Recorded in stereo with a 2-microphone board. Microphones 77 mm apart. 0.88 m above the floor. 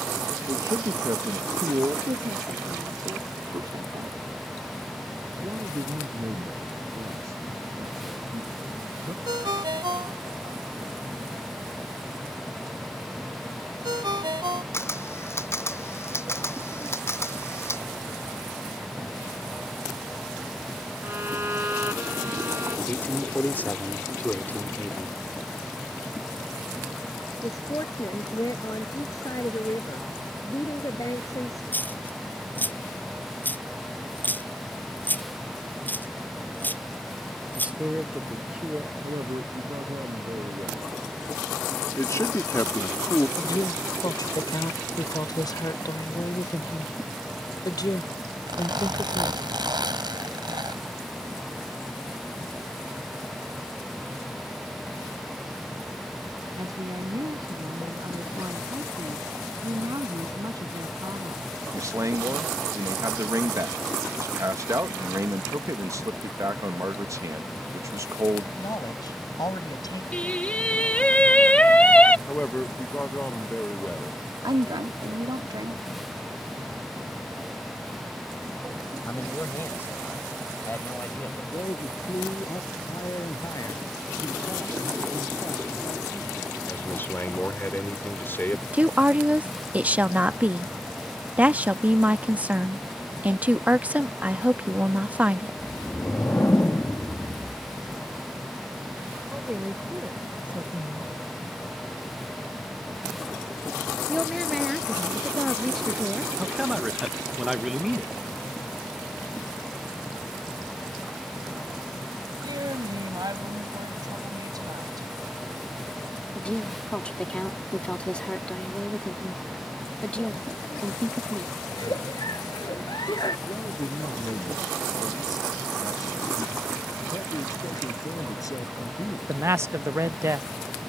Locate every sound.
0.5 s a man speaking: 50° right (ahead or behind)
2.1 s a woman speaking: 65° right (ahead or behind)
5.4 s a man speaking: 40° right (ahead or behind)
9.2 s a ringtone: 75° right (ahead or behind)
14.7 s a camera shutter: 35° left (ahead or behind)
21.0 s a violin: 30° right (ahead or behind)
22.9 s a man speaking: 25° left (ahead or behind)
27.4 s a woman speaking: 50° left (ahead or behind)
31.7 s a dropped coin: 25° left (ahead or behind)
37.5 s a man speaking: 15° right (ahead or behind)
39.0 s a man speaking: 55° right (ahead or behind)
42.0 s a man speaking: 40° left (ahead or behind)
43.4 s a woman speaking: 65° left (ahead or behind)
48.5 s a zipper: 75° right (ahead or behind)
56.6 s a woman speaking: 50° right (ahead or behind)
61.7 s a man speaking: 45° right (ahead or behind)
68.6 s a man speaking: 60° left (ahead or behind)
70.1 s singing: 20° left (ahead or behind)
72.3 s a man speaking: 20° left (ahead or behind)
74.4 s a woman speaking: 70° right (ahead or behind)
79.0 s a man speaking: 30° left (ahead or behind)
81.5 s a man speaking: 50° left (ahead or behind)
86.7 s a man speaking: 30° left (ahead or behind)
88.7 s a woman speaking: 20° right (ahead or behind)
95.6 s a whoosh: 35° left (ahead or behind)
99.3 s a woman speaking: 15° right (ahead or behind)
104.1 s a woman speaking: centre (ahead or behind)
106.4 s a man speaking: 5° right (ahead or behind)
112.4 s a woman speaking: 65° right (ahead or behind)
116.3 s a woman speaking: 15° left (ahead or behind)
121.7 s a giggle: 70° left (ahead or behind)
123.5 s a man speaking: 50° left (ahead or behind)
129.3 s a man speaking: 35° right (ahead or behind)